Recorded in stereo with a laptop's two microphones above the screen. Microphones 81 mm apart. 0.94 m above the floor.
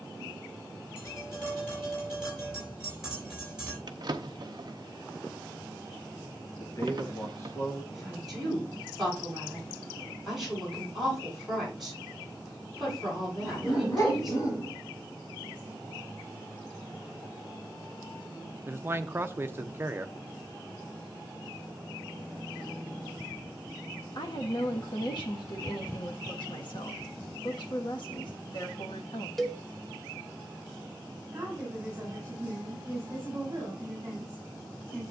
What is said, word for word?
I do, thought the lad. I shall look an awful fright. But for all that, I did. They're just lying crossways to the carrier. I had no inclination to do anything with books myself. Books were lessons, therefore repellent. God delivers over to human his visible will in events,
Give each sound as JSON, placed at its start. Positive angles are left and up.
{"t": 0.9, "sound": "tapping", "side_deg": -10, "distance_m": 7.5}
{"t": 3.9, "sound": "a drawer", "side_deg": -55, "distance_m": 0.7}
{"t": 6.6, "sound": "a man speaking", "side_deg": 35, "distance_m": 0.9}
{"t": 7.9, "sound": "a woman speaking", "side_deg": 0, "distance_m": 7.5}
{"t": 13.4, "sound": "a dog barking", "side_deg": 35, "distance_m": 3.5}
{"t": 18.7, "sound": "a man speaking", "side_deg": -25, "distance_m": 0.6}
{"t": 24.1, "sound": "a woman speaking", "side_deg": 65, "distance_m": 1.4}
{"t": 29.4, "sound": "a cowbell", "side_deg": 0, "distance_m": 0.6}
{"t": 31.3, "sound": "a woman speaking", "side_deg": -25, "distance_m": 3.5}